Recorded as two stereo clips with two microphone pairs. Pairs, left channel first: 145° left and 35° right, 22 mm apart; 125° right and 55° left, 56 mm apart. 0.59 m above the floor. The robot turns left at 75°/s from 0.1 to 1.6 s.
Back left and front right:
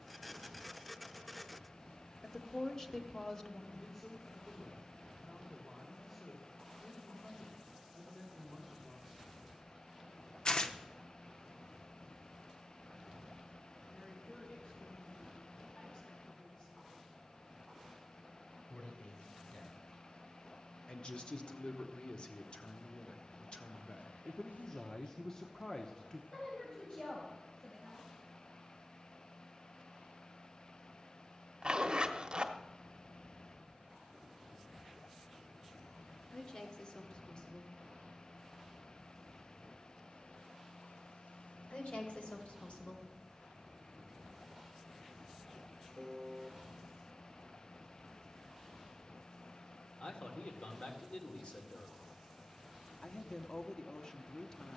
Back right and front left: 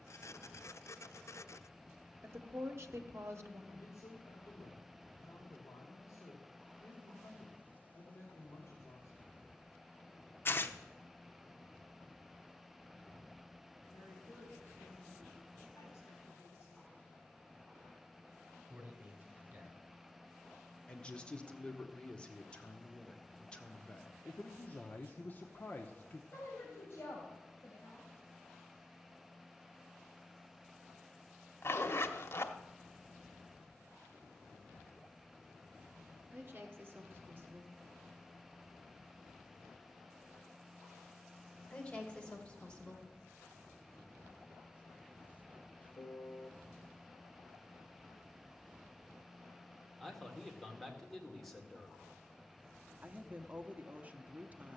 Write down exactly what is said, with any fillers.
At the porch, they paused one pixel everywhere, found the body, and said, eighteen hundred. I bet the money lost. Very good. twenty-three. What exactly is it? forty-eight again. And just as deliberately as he had turned away, he turned back. Opening his eyes, he was surprised to Which X is obscusible? Which X is obscusible? I thought he had gone back to Italy, said Dorothy. I have been over the ocean three times.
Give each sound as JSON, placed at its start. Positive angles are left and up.
{"t": 2.2, "sound": "a woman speaking", "azimuth_deg": 80, "distance_m": 1.1}
{"t": 3.7, "sound": "a man speaking", "azimuth_deg": -135, "distance_m": 2.0}
{"t": 10.4, "sound": "tearing paper", "azimuth_deg": -165, "distance_m": 0.8}
{"t": 13.9, "sound": "a woman speaking", "azimuth_deg": -165, "distance_m": 4.5}
{"t": 18.7, "sound": "a man speaking", "azimuth_deg": 115, "distance_m": 2.5}
{"t": 20.9, "sound": "a man speaking", "azimuth_deg": 170, "distance_m": 1.3}
{"t": 24.2, "sound": "a man speaking", "azimuth_deg": -160, "distance_m": 0.8}
{"t": 26.3, "sound": "a woman speaking", "azimuth_deg": -170, "distance_m": 2.5}
{"t": 31.6, "sound": "a zipper", "azimuth_deg": -85, "distance_m": 0.9}
{"t": 36.3, "sound": "a woman speaking", "azimuth_deg": 95, "distance_m": 1.9}
{"t": 41.7, "sound": "a woman speaking", "azimuth_deg": 165, "distance_m": 2.5}
{"t": 46.0, "sound": "a piano", "azimuth_deg": -85, "distance_m": 0.9}
{"t": 50.0, "sound": "a man speaking", "azimuth_deg": 150, "distance_m": 1.9}
{"t": 53.0, "sound": "a woman speaking", "azimuth_deg": 95, "distance_m": 0.8}